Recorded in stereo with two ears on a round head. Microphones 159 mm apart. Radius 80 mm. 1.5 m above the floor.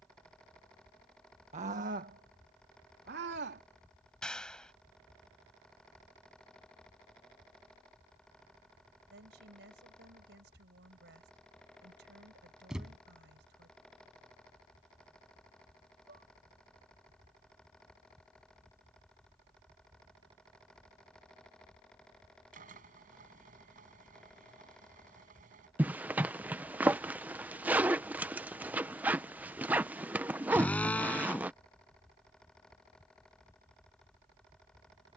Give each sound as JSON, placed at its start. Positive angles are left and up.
{"t": 1.5, "sound": "a scream", "side_deg": -40}
{"t": 4.2, "sound": "a clap", "side_deg": 5}
{"t": 9.1, "sound": "a woman speaking", "side_deg": -65}
{"t": 12.7, "sound": "a thud", "side_deg": -5}
{"t": 16.1, "sound": "dishes clattering", "side_deg": -55}
{"t": 22.5, "sound": "a drill", "side_deg": -45}
{"t": 25.8, "sound": "a zipper", "side_deg": -10}
{"t": 30.5, "sound": "a drill", "side_deg": 10}